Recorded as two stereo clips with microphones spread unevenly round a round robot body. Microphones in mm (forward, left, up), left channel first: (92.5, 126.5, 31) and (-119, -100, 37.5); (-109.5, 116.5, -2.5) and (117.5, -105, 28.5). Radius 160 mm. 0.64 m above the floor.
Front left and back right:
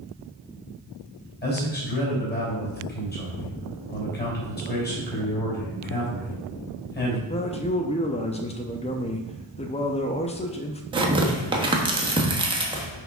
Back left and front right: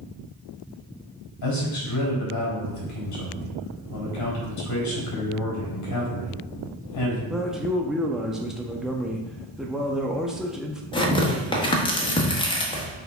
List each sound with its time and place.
1.4 s a man speaking: 105° left, 3.5 m
7.3 s a man speaking: 55° left, 0.6 m
10.9 s tearing paper: 170° left, 1.1 m